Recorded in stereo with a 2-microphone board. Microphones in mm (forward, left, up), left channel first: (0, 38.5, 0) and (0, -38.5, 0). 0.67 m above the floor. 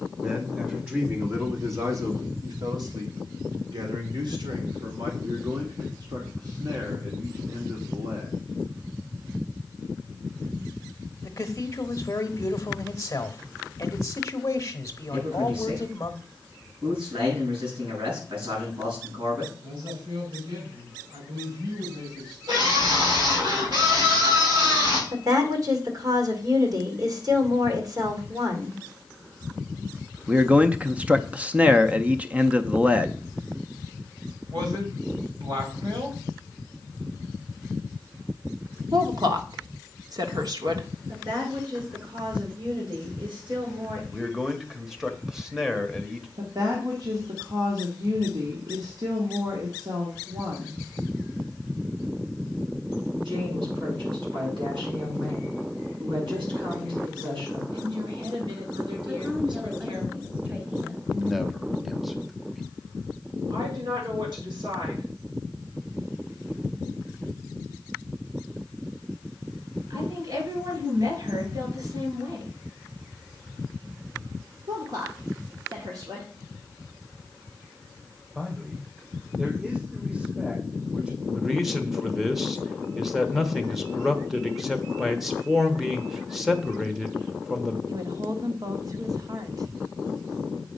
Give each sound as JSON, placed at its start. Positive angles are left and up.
{"t": 0.2, "sound": "a man speaking", "side_deg": -10, "distance_m": 1.5}
{"t": 5.2, "sound": "a man speaking", "side_deg": -55, "distance_m": 1.5}
{"t": 11.2, "sound": "a man speaking", "side_deg": 35, "distance_m": 1.1}
{"t": 15.1, "sound": "a man speaking", "side_deg": -85, "distance_m": 6.5}
{"t": 19.6, "sound": "a man speaking", "side_deg": -65, "distance_m": 6.0}
{"t": 22.5, "sound": "a scream", "side_deg": -65, "distance_m": 4.0}
{"t": 25.1, "sound": "a woman speaking", "side_deg": -50, "distance_m": 2.0}
{"t": 30.3, "sound": "a man speaking", "side_deg": -15, "distance_m": 0.5}
{"t": 34.5, "sound": "a man speaking", "side_deg": -65, "distance_m": 3.0}
{"t": 38.9, "sound": "a woman speaking", "side_deg": -55, "distance_m": 1.2}
{"t": 41.1, "sound": "a woman speaking", "side_deg": -85, "distance_m": 7.0}
{"t": 44.1, "sound": "a man speaking", "side_deg": -5, "distance_m": 1.2}
{"t": 46.4, "sound": "a woman speaking", "side_deg": -60, "distance_m": 1.7}
{"t": 53.2, "sound": "a woman speaking", "side_deg": -80, "distance_m": 6.5}
{"t": 57.7, "sound": "a woman speaking", "side_deg": -75, "distance_m": 2.5}
{"t": 59.0, "sound": "a woman speaking", "side_deg": -20, "distance_m": 3.5}
{"t": 61.1, "sound": "a man speaking", "side_deg": 0, "distance_m": 0.9}
{"t": 63.5, "sound": "a woman speaking", "side_deg": -70, "distance_m": 7.0}
{"t": 69.9, "sound": "a woman speaking", "side_deg": -55, "distance_m": 5.0}
{"t": 74.7, "sound": "a woman speaking", "side_deg": -60, "distance_m": 1.7}
{"t": 78.3, "sound": "a man speaking", "side_deg": -15, "distance_m": 3.0}
{"t": 81.3, "sound": "a man speaking", "side_deg": -5, "distance_m": 1.0}
{"t": 87.9, "sound": "a woman speaking", "side_deg": -45, "distance_m": 1.1}